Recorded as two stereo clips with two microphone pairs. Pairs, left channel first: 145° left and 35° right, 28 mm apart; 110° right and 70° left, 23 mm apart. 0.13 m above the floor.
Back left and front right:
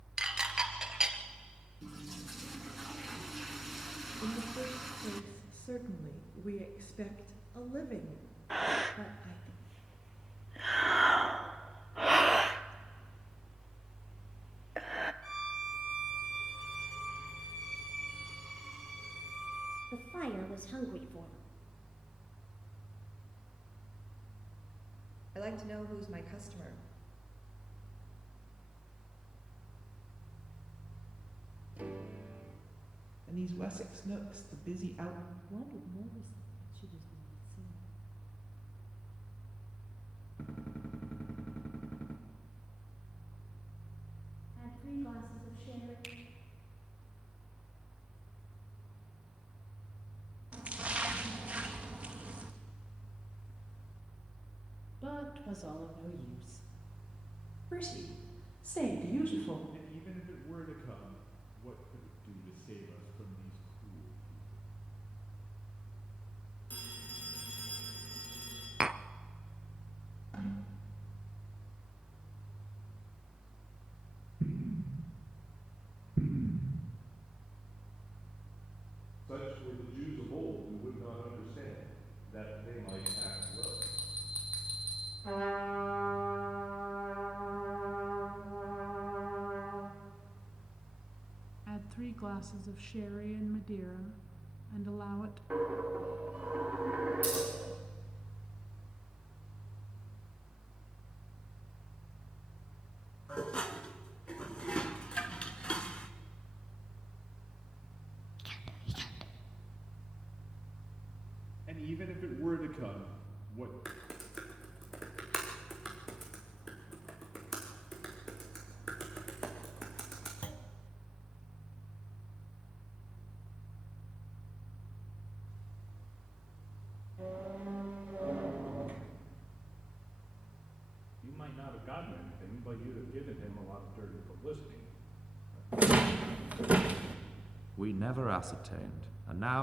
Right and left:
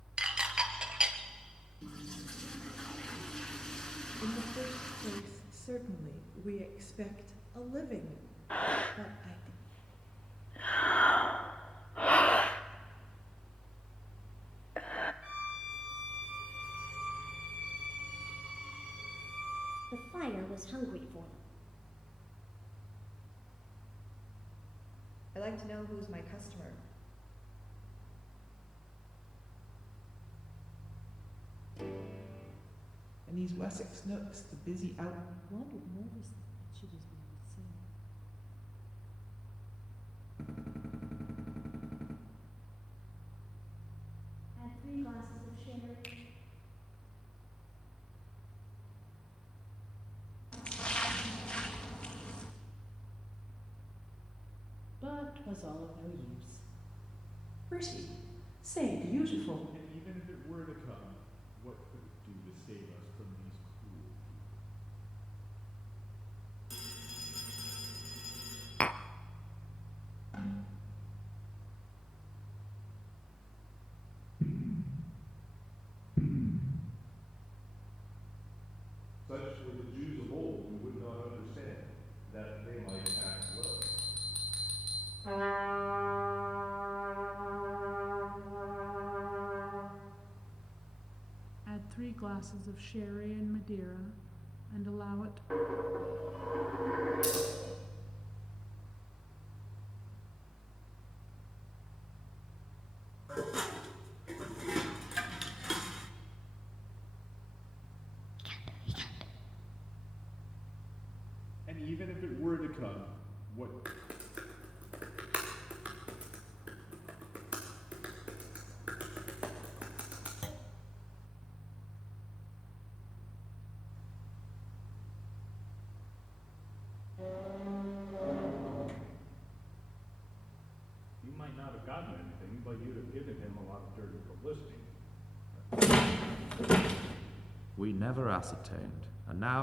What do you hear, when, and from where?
0.2 s dishes clattering: 30° left, 1.6 m
1.8 s a toilet flushing: 130° right, 1.3 m
4.2 s a woman speaking: 145° left, 2.5 m
8.5 s breathing: 125° right, 0.7 m
15.2 s a violin: 60° left, 6.5 m
19.9 s a woman speaking: 110° left, 2.5 m
25.4 s a woman speaking: 100° right, 3 m
31.8 s a piano: 20° right, 2.0 m
33.3 s a woman speaking: 15° left, 4.5 m
35.3 s a woman speaking: 35° right, 3.5 m
40.4 s a gunshot: 160° left, 2.5 m
44.6 s a woman speaking: 140° left, 6.5 m
46.0 s a finger snap: 135° right, 3 m
50.5 s a splash: 75° right, 2.5 m
55.0 s a woman speaking: 60° left, 3.5 m
57.7 s a woman speaking: 175° left, 6 m
59.7 s a man speaking: 120° left, 3.5 m
66.7 s a phone ringing: 150° left, 5 m
68.8 s tapping: 100° right, 0.7 m
70.3 s a snare drum: 170° right, 8.5 m
74.4 s an explosion: 40° right, 1.0 m
79.2 s a man speaking: 155° left, 8.5 m
82.9 s a bell: 150° left, 5 m
85.2 s a trumpet: 105° left, 9 m
91.7 s a woman speaking: 170° left, 1.2 m
95.5 s a dropped coin: straight ahead, 3 m
97.2 s scissors: 155° left, 6 m
103.3 s dishes clattering: 140° left, 1.2 m
108.4 s whispering: 65° left, 1.3 m
111.7 s a man speaking: 100° right, 2.5 m
113.8 s typing on a keyboard: 60° left, 4 m
120.4 s a clunk: 135° left, 1.0 m
127.2 s a squeak: 30° right, 2.5 m
131.2 s a man speaking: 50° left, 6.5 m
135.7 s a rattle: 70° right, 2 m
137.8 s a man speaking: 40° left, 1.1 m